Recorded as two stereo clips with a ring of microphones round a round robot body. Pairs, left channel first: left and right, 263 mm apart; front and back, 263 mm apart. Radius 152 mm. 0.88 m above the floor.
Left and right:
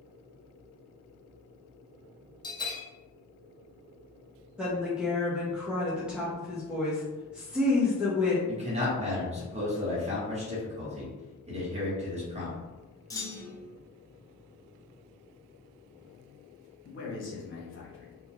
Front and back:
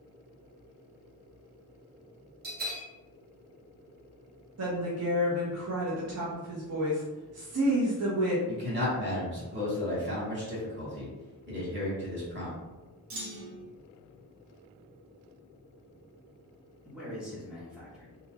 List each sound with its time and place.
2.4 s a bell: 155° left, 0.9 m
4.6 s a woman speaking: 175° right, 0.8 m
8.5 s a man speaking: 150° right, 1.6 m
13.1 s a clunk: 165° left, 0.8 m
16.9 s a man speaking: 95° left, 1.1 m